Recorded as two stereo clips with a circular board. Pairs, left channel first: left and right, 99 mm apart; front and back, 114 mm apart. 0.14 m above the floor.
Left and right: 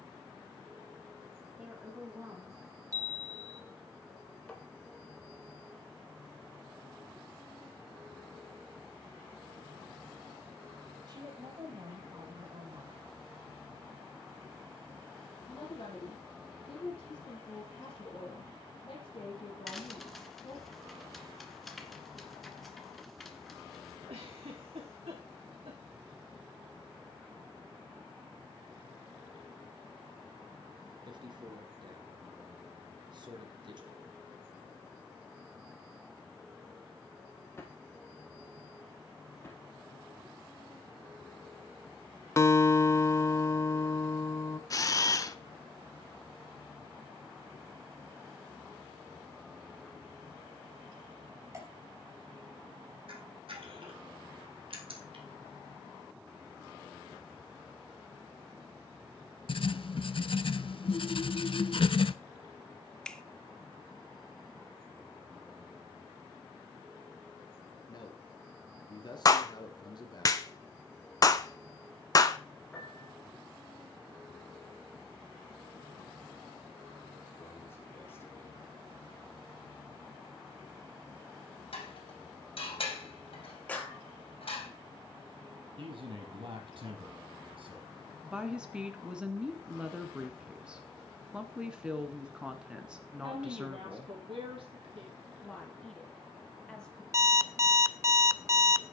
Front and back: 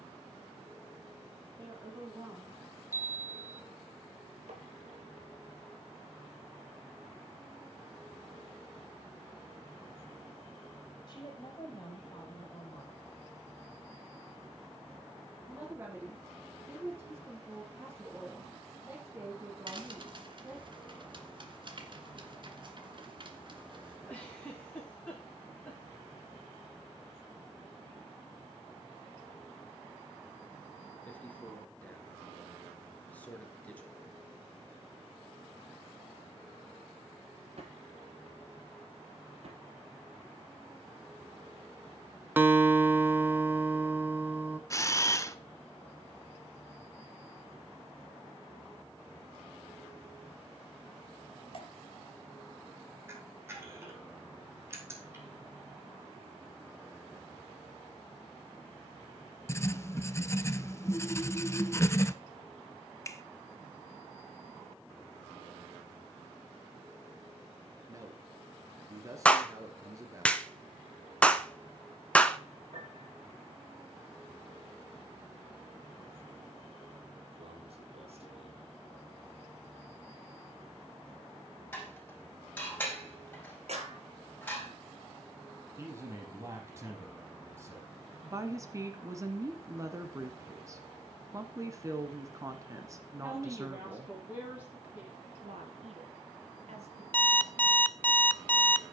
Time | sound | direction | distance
1.6 | a woman speaking | 165° right | 2.0 m
2.9 | a chime | 55° right | 1.0 m
4.5 | tapping | 170° left | 3.5 m
11.1 | a woman speaking | 50° right | 4.5 m
15.5 | a woman speaking | 120° left | 4 m
19.7 | a crack | straight behind | 1.9 m
24.1 | a giggle | 75° right | 4.5 m
31.1 | a man speaking | 75° right | 2.5 m
37.6 | a drawer | 155° left | 3 m
42.4 | a guitar | 120° left | 0.8 m
44.7 | a camera shutter | 50° left | 0.8 m
51.5 | dripping | 35° right | 3.5 m
53.1 | a camera shutter | 110° right | 3 m
59.5 | writing | 65° left | 0.5 m
63.0 | a finger snap | 15° left | 1.0 m
67.9 | a man speaking | 125° left | 2 m
69.2 | a clap | 75° left | 1.0 m
72.7 | a piano | 175° left | 3.5 m
77.2 | a man speaking | 155° left | 4 m
81.7 | dishes clattering | 75° left | 4.5 m
83.7 | a clap | 165° left | 2.5 m
85.8 | a man speaking | 115° right | 6 m
88.2 | a woman speaking | 160° right | 1.2 m
93.2 | a woman speaking | 105° right | 5 m
95.4 | a woman speaking | 170° left | 3 m
97.1 | an alarm clock | 60° right | 0.5 m